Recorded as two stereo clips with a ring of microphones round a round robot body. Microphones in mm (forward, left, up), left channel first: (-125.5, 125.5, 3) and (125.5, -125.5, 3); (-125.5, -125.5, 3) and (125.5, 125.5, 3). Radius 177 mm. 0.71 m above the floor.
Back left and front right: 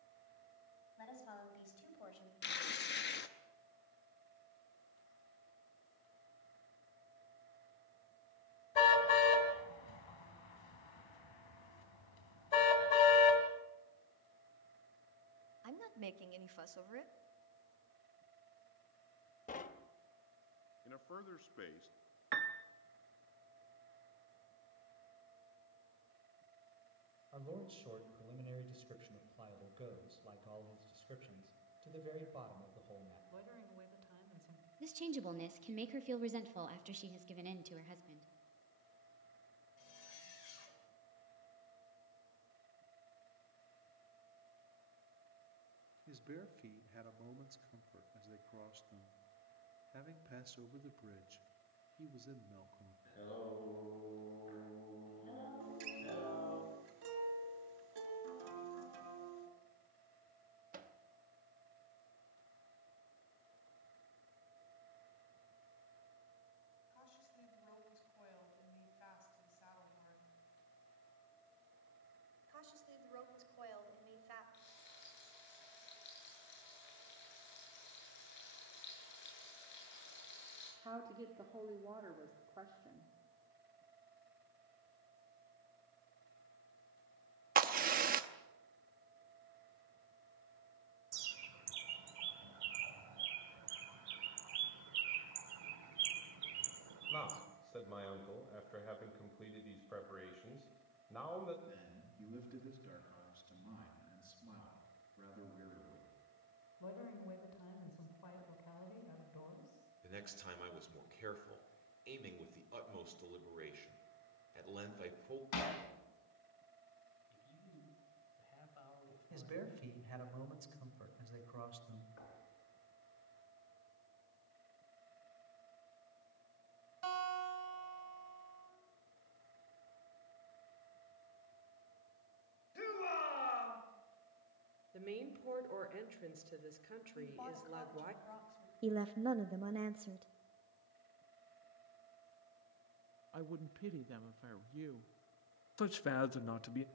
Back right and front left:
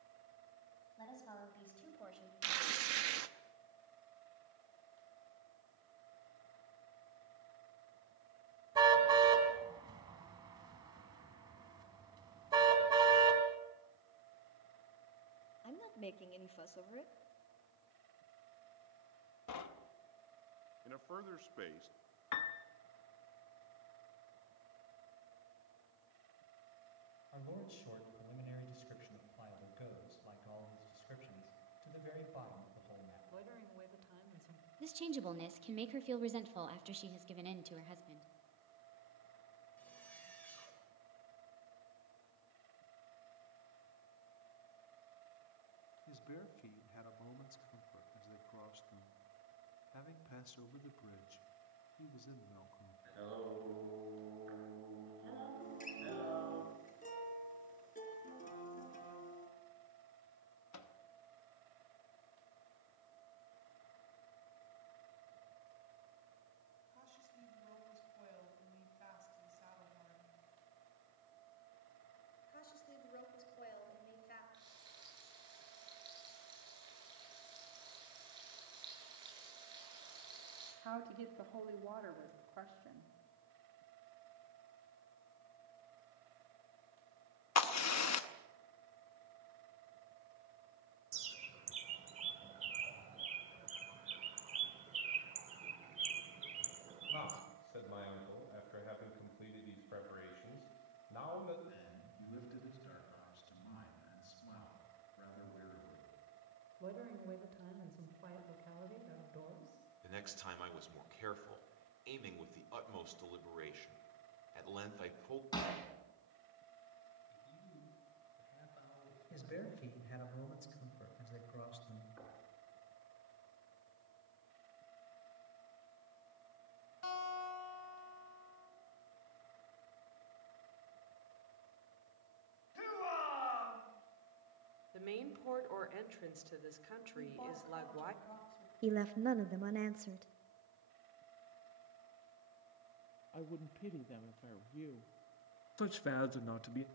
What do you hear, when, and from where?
1.0 s a woman speaking: 145° left, 5 m; by 2.3 s 130° left, 3.5 m
2.4 s tearing paper: 80° left, 0.9 m
8.8 s a car horn: 125° left, 3 m
15.6 s a woman speaking: 65° right, 0.9 m
19.5 s knocking: 160° right, 0.7 m
20.9 s a man speaking: 90° left, 0.8 m
22.3 s a piano: 100° right, 0.7 m
27.3 s a man speaking: 120° right, 3.5 m
33.3 s a woman speaking: straight ahead, 2.5 m
34.8 s a woman speaking: 5° right, 1.1 m
39.8 s a zipper: 140° left, 3 m
46.1 s a man speaking: 105° right, 1.2 m
53.0 s singing: 65° left, 10 m
55.6 s a guitar: 65° right, 4.5 m
60.7 s a microwave: 105° right, 1.0 m
66.9 s a woman speaking: 115° left, 5.5 m
72.5 s a woman speaking: 70° right, 4 m
74.5 s frying: 125° left, 9.5 m
80.8 s a woman speaking: 35° left, 1.7 m
87.5 s a crack: 105° right, 0.9 m
91.1 s a bird: 25° right, 2.5 m
97.1 s a man speaking: 135° right, 2.5 m
101.7 s a man speaking: 125° right, 8.5 m
106.8 s a woman speaking: 105° left, 3 m
110.0 s a man speaking: 20° left, 2.5 m
115.5 s hammering: 145° left, 5.5 m
117.3 s a man speaking: 165° left, 3.5 m
119.3 s a man speaking: 75° right, 3.5 m
122.2 s knocking: 135° left, 6.5 m
127.0 s a guitar: 90° right, 4.5 m
132.8 s a shout: 160° right, 3.5 m
134.9 s a woman speaking: 20° left, 2.0 m
137.1 s a woman speaking: 150° left, 4.5 m
138.8 s a woman speaking: 10° left, 0.5 m
143.3 s a woman speaking: 75° right, 0.5 m
145.8 s a man speaking: straight behind, 0.6 m